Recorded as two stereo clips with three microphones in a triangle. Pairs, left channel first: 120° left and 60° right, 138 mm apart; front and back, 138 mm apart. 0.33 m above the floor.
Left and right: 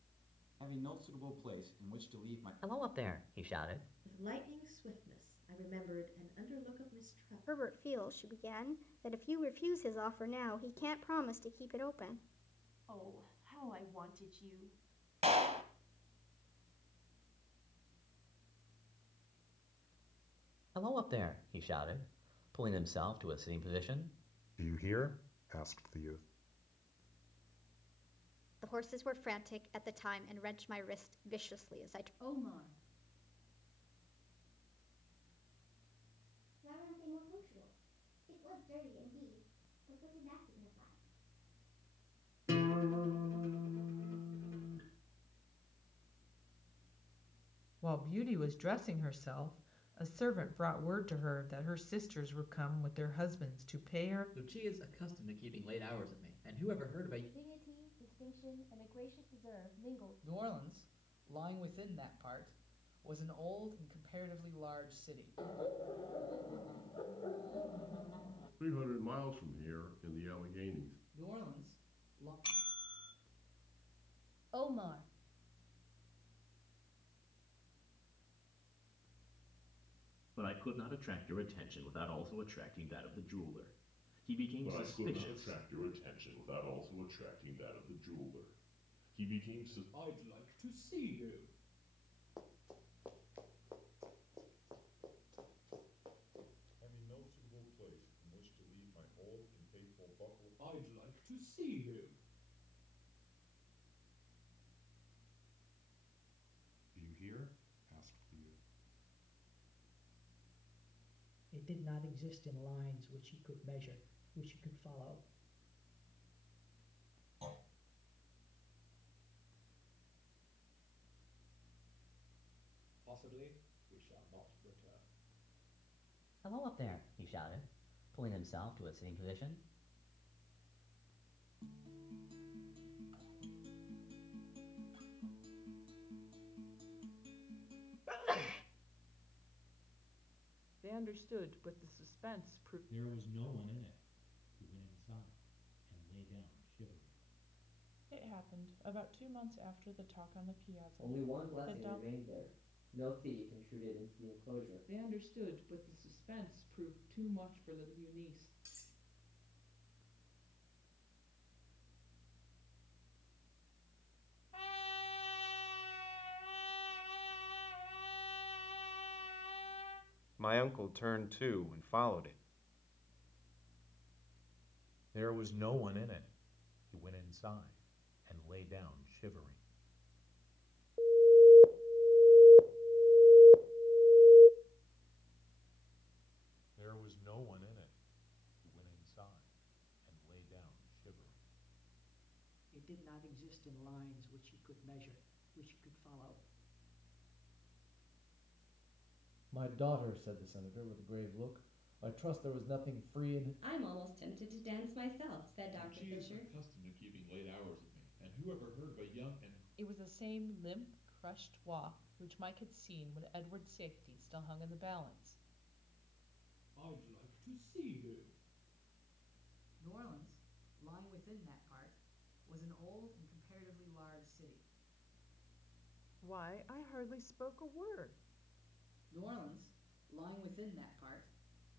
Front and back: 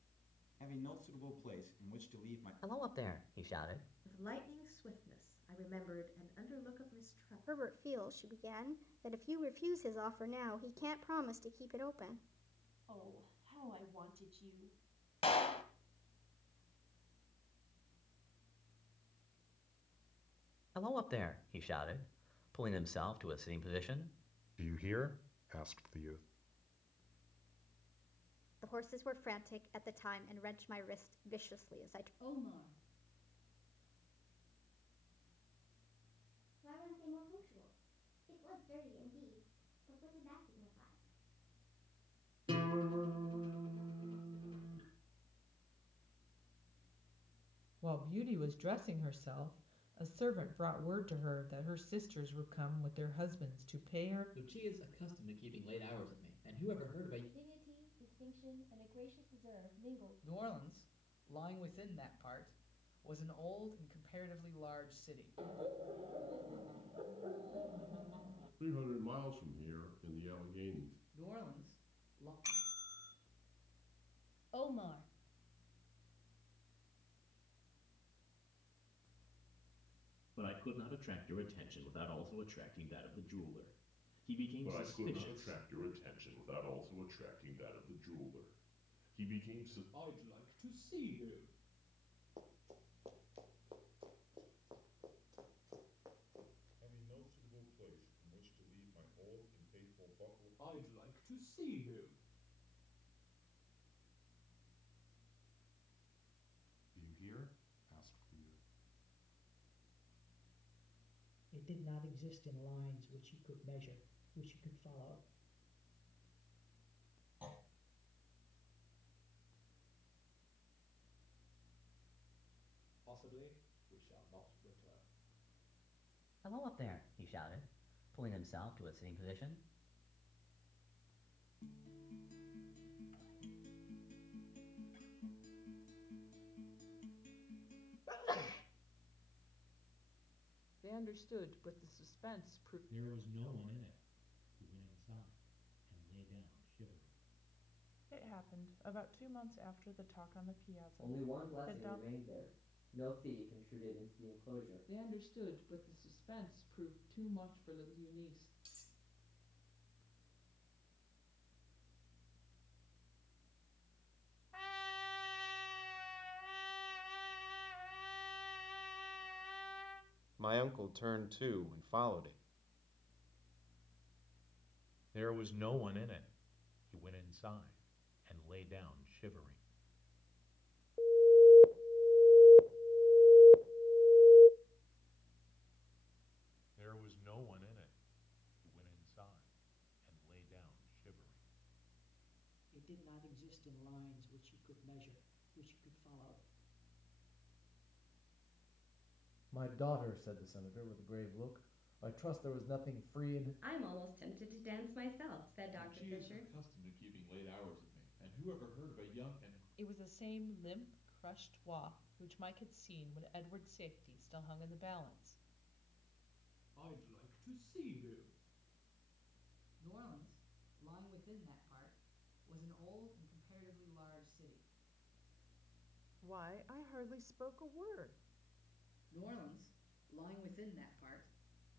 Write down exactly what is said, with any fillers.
having no suitable place in which to leave my... "Hello up there," he shouted. With lightning swiftness, I remembered an underlook of mistrust. "Herbert feels," she began, "that if you refuse his offer now, he can't promise to keep it open." Oh, how I wanted you. "Hello up there," he shouted, pulling himself to a sitting position. "Do you hear?" asked the youth. The horses were frantic at the time and wrenched my wrist viciously as I... Omar! Why weren't they more punctual? It was dirty indeed, but what did that signify? While Beauty was dressing herself, a servant brought word to her that her sisters were come with their husbands to pay her. Lucia's accustomed to keeping late hours with me, and who ever heard of a... Dignity, distinction, and a gracious reserve mingled. New Orleans, lying within that part, was an old and comparatively large city. three hundred miles from here in the Alleghenies. New Orleans, lo- Omar. But I could not attract your attention without also attracting that of the jeweler. He became but suspicious. I could not attract your attention without also attracting that of the jeweler. He became sus- I'd like to see him. Having no suitable place in which to leave my old and faithful buffalo. I'd like to see him. Do you hear? Asked the youth. It did not exist in lines which he could measure, which he could follow. Possibly, we shall not return. "Hello up there," he shouted, pulling himself to a sitting position. They understood, but the suspense proved... There was no one in it. He went inside and lay down, shivering. It happened about two months after the talk on the piazza. Only one blessing dog- remained there. No thief intruded into the enclosure. They understood, but the suspense proved too much for little Eunice. My uncle turned to and followed it. There was no one in it. He went inside and lay down, shivering. There was no one in it. He went inside and lay down, shivering. It did not exist in lines which he could measure, which he could follow. "My daughter," said the senator with a grave look, "I trust there was nothing free in..." "I'm almost tempted to dance myself," said Doctor She Fisher. She is accustomed to keeping late hours with me, and who ever heard of a young and... It was the same limp, crushed walk which Mike had seen when Edward's safety still hung in the balance. "I'd like to see him." New Orleans, lying within that part, was an old and comparatively large city. "Why, I hardly spoke a word." New Orleans, lying within that part,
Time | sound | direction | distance
0.6 | a man speaking | 10° right | 3.5 m
2.6 | a man speaking | 10° left | 1.3 m
4.0 | a woman speaking | 75° right | 4.5 m
7.5 | a woman speaking | 160° left | 0.9 m
12.9 | a woman speaking | 140° right | 3 m
15.2 | a clap | 35° right | 2 m
20.8 | a man speaking | 80° right | 1.2 m
24.6 | a man speaking | 115° left | 0.9 m
28.6 | a woman speaking | 25° left | 0.8 m
32.2 | a woman speaking | 30° left | 4 m
36.6 | a woman speaking | 80° right | 8 m
42.5 | a guitar | 130° right | 6 m
47.8 | a woman speaking | 155° right | 1.3 m
54.4 | a man speaking | 35° left | 4.5 m
57.3 | a woman speaking | 170° right | 2.0 m
60.2 | a man speaking | 25° right | 2 m
65.4 | laughter | 160° left | 1.5 m
68.6 | a man speaking | 140° right | 4 m
71.1 | a man speaking | 100° right | 5.5 m
72.4 | a bell | 135° left | 1.7 m
74.5 | a woman speaking | 10° right | 1.8 m
80.4 | a man speaking | 40° left | 3 m
84.7 | a man speaking | 110° right | 8 m
89.9 | a man speaking | 125° right | 8 m
92.4 | running footsteps | 150° right | 3.5 m
96.8 | a man speaking | 165° left | 6 m
100.6 | a man speaking | 65° right | 10 m
107.0 | a man speaking | 50° right | 3.5 m
111.5 | a man speaking | 35° left | 4.5 m
117.4 | a clunk | 100° right | 8 m
123.0 | a man speaking | 60° right | 7.5 m
126.4 | a man speaking | 65° left | 1.6 m
131.6 | a guitar | 15° right | 2 m
138.1 | a sneeze | 20° left | 1.5 m
140.8 | a woman speaking | 10° right | 1.2 m
142.9 | a man speaking | 155° left | 5 m
148.1 | a woman speaking | 70° right | 1.5 m
151.0 | a man speaking | 70° right | 8 m
154.9 | a woman speaking | 55° right | 5 m
158.7 | cutlery clinking | 130° right | 4 m
164.5 | a trumpet | 85° left | 2 m
170.4 | a man speaking | 175° right | 1.0 m
175.1 | a man speaking | 105° right | 1.5 m
181.0 | an alarm | 75° right | 0.6 m
186.8 | a man speaking | 75° left | 1.8 m
192.7 | a man speaking | 40° left | 3.5 m
199.5 | a man speaking | 55° right | 1.7 m
203.6 | a woman speaking | 100° right | 5.5 m
205.8 | a man speaking | 75° right | 8.5 m
209.8 | a woman speaking | 25° right | 1.5 m
216.8 | a man speaking | 90° right | 4 m
219.8 | a man speaking | 125° right | 4 m
226.2 | a woman speaking | 155° left | 0.9 m
229.1 | a man speaking | 10° right | 4.5 m